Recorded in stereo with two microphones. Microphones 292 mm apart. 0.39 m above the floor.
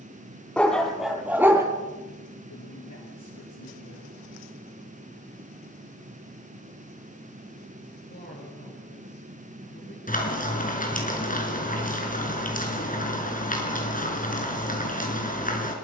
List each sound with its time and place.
0.6 s a dog barking: 5° left (ahead or behind), 3.5 m; by 1.6 s 10° right (ahead or behind), 3 m
2.5 s a man speaking: 80° left, 8.5 m
8.1 s a man speaking: 35° left (ahead or behind), 7 m
10.1 s frying: 30° left (ahead or behind), 4.5 m